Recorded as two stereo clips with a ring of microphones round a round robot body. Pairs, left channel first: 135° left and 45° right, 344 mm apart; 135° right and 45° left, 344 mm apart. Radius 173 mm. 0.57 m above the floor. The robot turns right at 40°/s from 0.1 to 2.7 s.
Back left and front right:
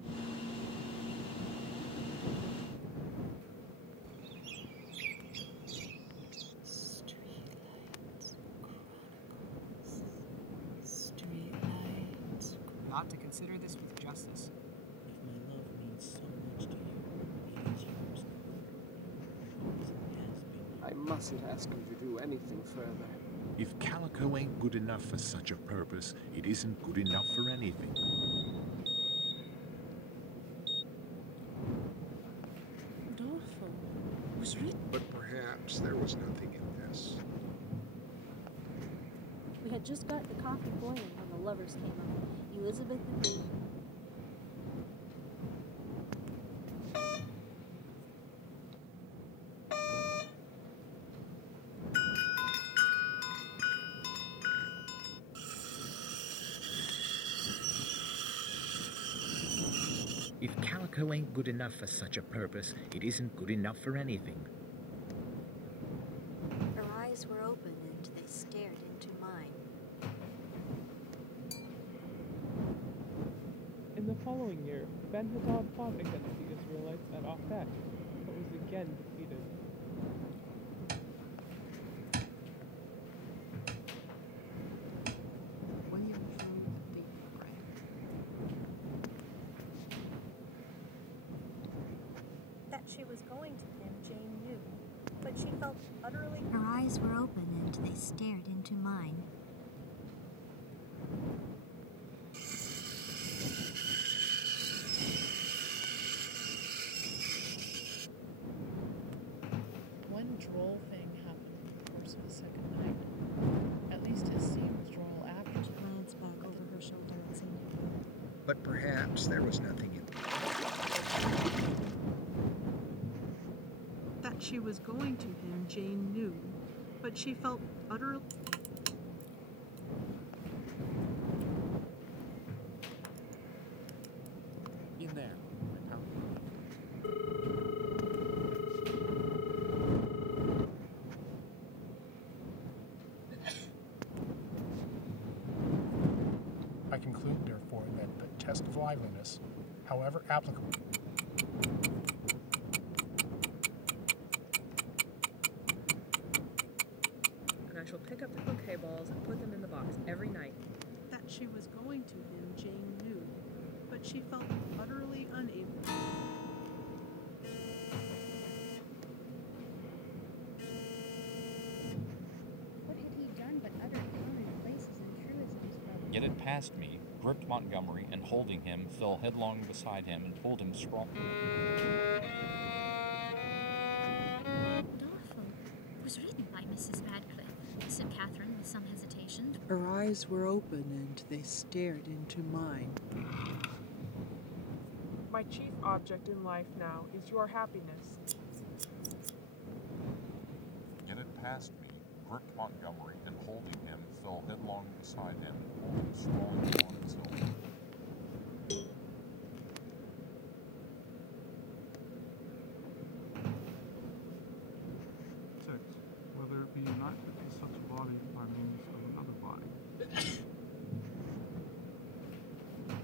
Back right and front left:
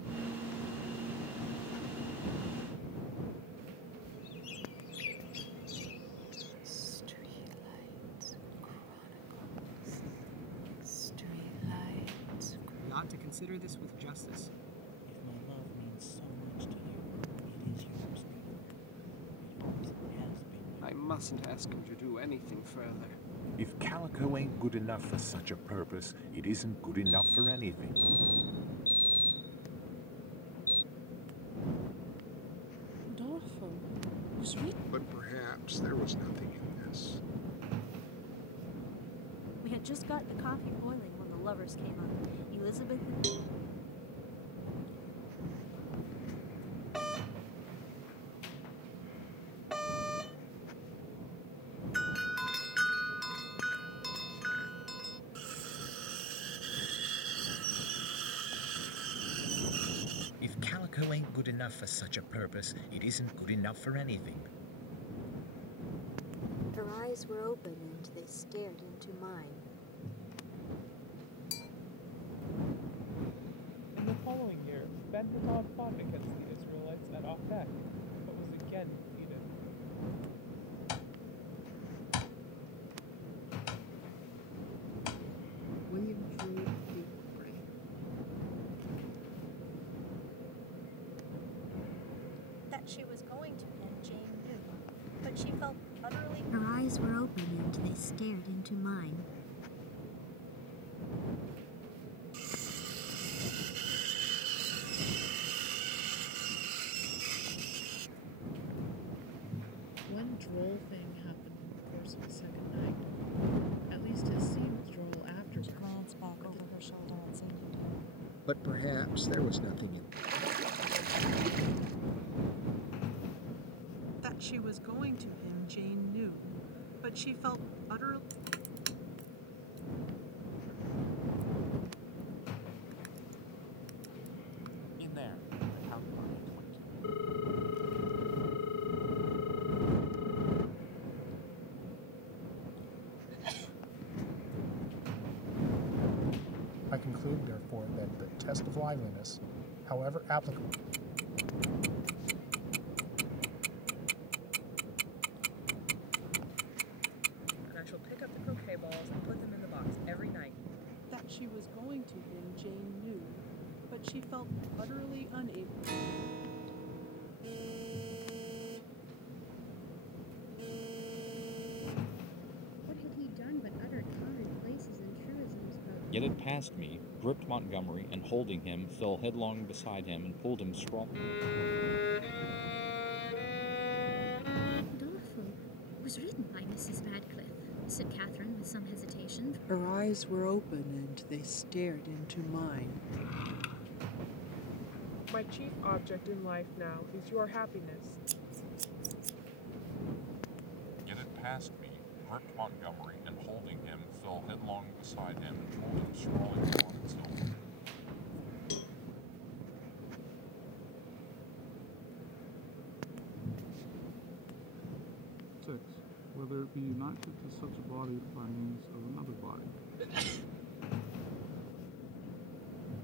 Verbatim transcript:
Not to consider this with justice. If my love means so much to you, it is yours now. It always has been. I mustn't ask him to do anything further. If Calico ain't good enough for such a purpose, it isn't good enough for anything. Dolfo was written. But perhaps there was nothing in this. We had just got the coffee boiling when the lovers came out. Elizabeth and me. If Calico ain't good enough for such a purpose, it isn't good enough for anything. Her eyes were open and they stared into mine. In the following year, Ben-Hadad fought against the Israelites at Aphek, but was again defeated. William drew deep breath. That she was going to him, Jane knew, but she felt utterly... Her eyes were open and they stared into mine. One droll thing happened in the course of the second night. At least it seemed droll after. She glanced back over her shoulder at Singleton. But perhaps there was nothing in that she was going to him, Jane knew, but she felt utterly... In there. How I conclude, therefore, that the test of liveliness, however applicable, and I shall pick up the bouquet balls and put them in the box every night. That she was going to him, Jane knew, but she felt utterly unable. What had he done but utter commonplaces and truisms about... Yet it passed me, gripped Montgomery, and holding him, fell headlong beside him and pulled him strong. Dolfo was written by Missus Radcliffe, said Catherine with some hesitation. Her eyes were open and they stared into mine. My chief object in life now is your happiness. Yet it passed me, gripped Montgomery, and holding him, fell headlong beside him and pulled him strong upon himself. Six. Whether it be united to such a body by means of another body.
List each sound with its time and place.
4.0 s a bird: 85° right
6.6 s whispering: 30° left
12.8 s a man speaking: 15° right
15.1 s a man speaking: 170° right
20.8 s a man speaking: 120° right
23.6 s a man speaking: 35° right
27.1 s a fire alarm: 55° right
33.1 s a woman speaking: 20° right
34.9 s a man speaking: 95° right
39.6 s a woman speaking: 120° right
43.2 s a cowbell: 100° left
46.9 s a doorbell: 135° left
51.9 s a doorbell: 135° left
55.4 s cutlery clinking: 10° right
60.4 s a man speaking: 130° right
66.8 s a woman speaking: 145° left
71.5 s a bell: 155° right
74.0 s a woman speaking: 130° right
80.9 s an alarm clock: 110° right
85.9 s a woman speaking: 160° left
92.7 s a woman speaking: 40° left
96.5 s a woman speaking: 170° left
102.3 s cutlery clinking: 20° left
110.1 s a woman speaking: 80° right
115.6 s a woman speaking: 170° right
118.5 s a man speaking: 150° left
120.1 s a splash: 45° left
124.2 s a woman speaking: 45° left
128.3 s crushing: 15° right
135.0 s a man speaking: 110° right
137.0 s a ringtone: 170° right
143.3 s a sneeze: 15° left
146.9 s a man speaking: 125° left
150.7 s ticking: 20° right
157.7 s a woman speaking: 135° right
161.1 s a woman speaking: 110° left
165.8 s a guitar: 100° left
167.4 s a phone buzzing: 120° left
172.9 s a woman speaking: 170° left
176.1 s a man speaking: 60° right
181.2 s a violin: 165° left
184.9 s a woman speaking: 160° left
189.7 s a woman speaking: straight behind
193.1 s a drawer: straight behind
195.3 s a woman speaking: 165° left
198.3 s scissors: 15° left
201.1 s a man speaking: 55° left
206.6 s footsteps: 165° left
208.7 s a cowbell: 155° right
215.6 s a man speaking: 120° left
220.0 s a sneeze: 85° left